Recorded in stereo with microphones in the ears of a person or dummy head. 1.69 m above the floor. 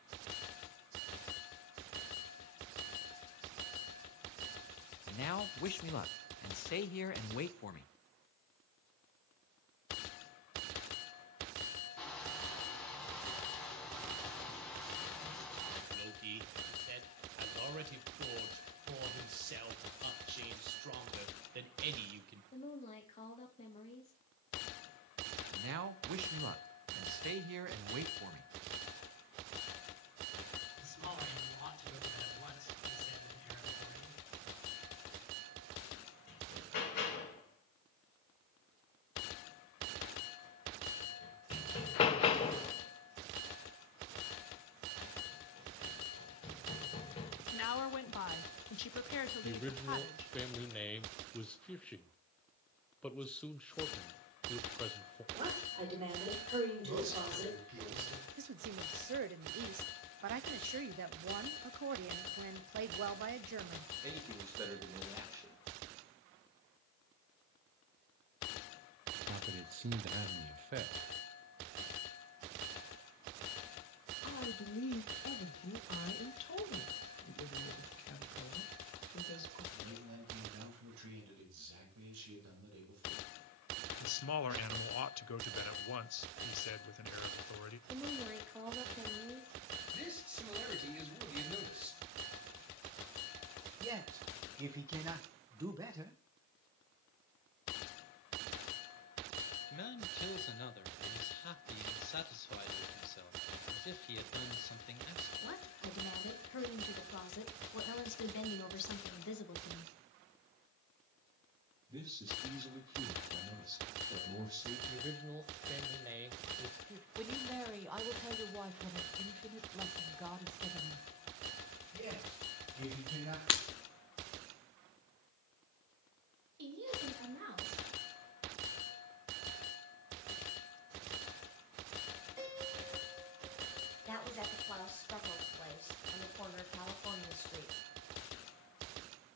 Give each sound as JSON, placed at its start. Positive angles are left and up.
{"t": 5.1, "sound": "a man speaking", "side_deg": 55, "distance_m": 0.6}
{"t": 12.0, "sound": "crushing", "side_deg": 5, "distance_m": 2.5}
{"t": 15.9, "sound": "a man speaking", "side_deg": -50, "distance_m": 1.5}
{"t": 22.5, "sound": "a woman speaking", "side_deg": 35, "distance_m": 2.5}
{"t": 25.5, "sound": "a man speaking", "side_deg": -60, "distance_m": 0.8}
{"t": 30.8, "sound": "a man speaking", "side_deg": 60, "distance_m": 6.0}
{"t": 36.3, "sound": "hammering", "side_deg": 50, "distance_m": 4.0}
{"t": 41.5, "sound": "hammering", "side_deg": 25, "distance_m": 0.6}
{"t": 47.5, "sound": "a woman speaking", "side_deg": 65, "distance_m": 1.0}
{"t": 49.4, "sound": "a man speaking", "side_deg": 5, "distance_m": 0.9}
{"t": 55.3, "sound": "a woman speaking", "side_deg": -35, "distance_m": 6.0}
{"t": 56.8, "sound": "a man speaking", "side_deg": -75, "distance_m": 6.5}
{"t": 58.4, "sound": "a woman speaking", "side_deg": -55, "distance_m": 0.8}
{"t": 64.0, "sound": "a man speaking", "side_deg": -15, "distance_m": 2.5}
{"t": 69.3, "sound": "a man speaking", "side_deg": -40, "distance_m": 0.6}
{"t": 74.2, "sound": "a woman speaking", "side_deg": 65, "distance_m": 2.5}
{"t": 79.7, "sound": "a man speaking", "side_deg": -80, "distance_m": 9.0}
{"t": 84.0, "sound": "a man speaking", "side_deg": 90, "distance_m": 0.7}
{"t": 87.9, "sound": "a woman speaking", "side_deg": -10, "distance_m": 3.0}
{"t": 89.9, "sound": "a man speaking", "side_deg": -5, "distance_m": 4.5}
{"t": 93.8, "sound": "a man speaking", "side_deg": -15, "distance_m": 1.5}
{"t": 99.7, "sound": "a man speaking", "side_deg": 50, "distance_m": 1.2}
{"t": 105.4, "sound": "a woman speaking", "side_deg": 70, "distance_m": 1.6}
{"t": 111.9, "sound": "a man speaking", "side_deg": -25, "distance_m": 3.0}
{"t": 114.9, "sound": "a man speaking", "side_deg": -10, "distance_m": 1.4}
{"t": 117.2, "sound": "a woman speaking", "side_deg": -5, "distance_m": 1.1}
{"t": 121.9, "sound": "a man speaking", "side_deg": -50, "distance_m": 7.0}
{"t": 123.5, "sound": "breaking glass", "side_deg": 30, "distance_m": 0.9}
{"t": 126.6, "sound": "a woman speaking", "side_deg": -60, "distance_m": 3.0}
{"t": 132.4, "sound": "a piano", "side_deg": -20, "distance_m": 3.5}
{"t": 134.1, "sound": "a woman speaking", "side_deg": 15, "distance_m": 1.8}